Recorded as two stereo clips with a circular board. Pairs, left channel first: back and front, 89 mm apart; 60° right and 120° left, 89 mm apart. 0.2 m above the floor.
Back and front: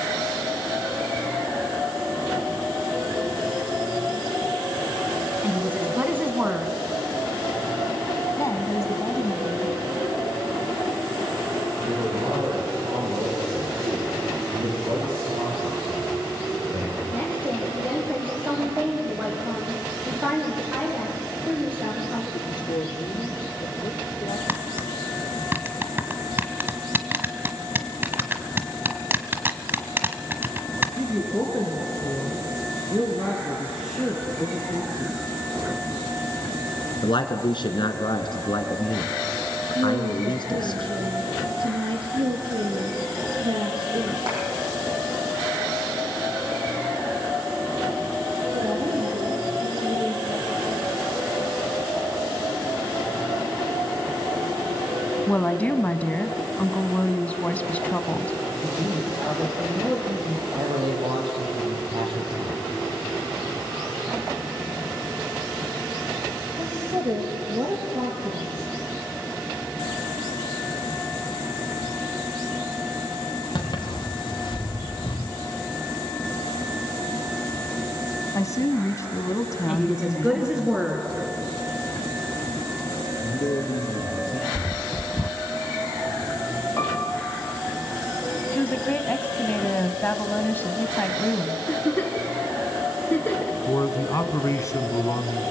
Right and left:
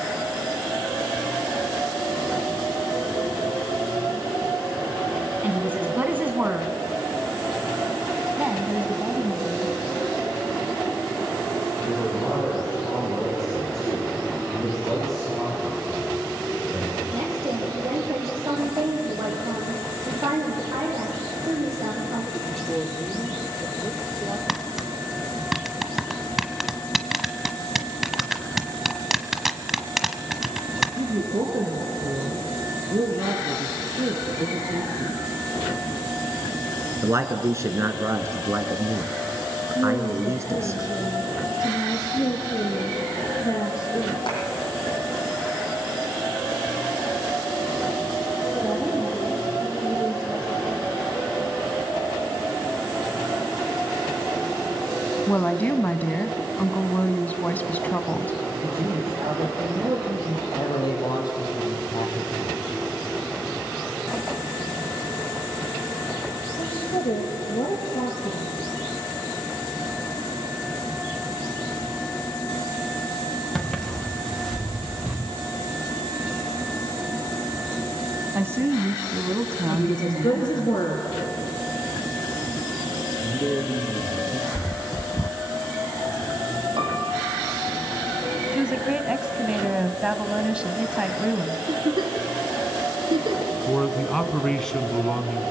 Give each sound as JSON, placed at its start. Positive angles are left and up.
{"t": 5.4, "sound": "a woman speaking", "azimuth_deg": 60, "distance_m": 2.0}
{"t": 8.4, "sound": "a woman speaking", "azimuth_deg": 180, "distance_m": 1.6}
{"t": 11.8, "sound": "a man speaking", "azimuth_deg": 25, "distance_m": 10.0}
{"t": 17.1, "sound": "a woman speaking", "azimuth_deg": 70, "distance_m": 8.5}
{"t": 22.3, "sound": "a woman speaking", "azimuth_deg": -150, "distance_m": 5.0}
{"t": 24.5, "sound": "tapping", "azimuth_deg": 35, "distance_m": 1.2}
{"t": 31.0, "sound": "a woman speaking", "azimuth_deg": 85, "distance_m": 3.5}
{"t": 37.0, "sound": "a man speaking", "azimuth_deg": 170, "distance_m": 2.5}
{"t": 39.8, "sound": "a woman speaking", "azimuth_deg": -10, "distance_m": 4.0}
{"t": 44.3, "sound": "a clap", "azimuth_deg": -35, "distance_m": 9.5}
{"t": 48.5, "sound": "a woman speaking", "azimuth_deg": 20, "distance_m": 4.5}
{"t": 55.3, "sound": "a woman speaking", "azimuth_deg": -120, "distance_m": 1.2}
{"t": 58.6, "sound": "a man speaking", "azimuth_deg": 70, "distance_m": 6.0}
{"t": 60.6, "sound": "a man speaking", "azimuth_deg": -20, "distance_m": 6.0}
{"t": 66.6, "sound": "a woman speaking", "azimuth_deg": -50, "distance_m": 7.0}
{"t": 73.5, "sound": "footsteps", "azimuth_deg": -145, "distance_m": 4.0}
{"t": 78.3, "sound": "a woman speaking", "azimuth_deg": 160, "distance_m": 1.6}
{"t": 79.7, "sound": "a woman speaking", "azimuth_deg": -80, "distance_m": 3.5}
{"t": 83.2, "sound": "a man speaking", "azimuth_deg": -150, "distance_m": 5.0}
{"t": 84.5, "sound": "footsteps", "azimuth_deg": -110, "distance_m": 0.7}
{"t": 86.8, "sound": "a piano", "azimuth_deg": 120, "distance_m": 2.5}
{"t": 88.5, "sound": "a woman speaking", "azimuth_deg": 175, "distance_m": 1.0}
{"t": 91.7, "sound": "a giggle", "azimuth_deg": 115, "distance_m": 2.0}
{"t": 93.7, "sound": "a man speaking", "azimuth_deg": -140, "distance_m": 1.7}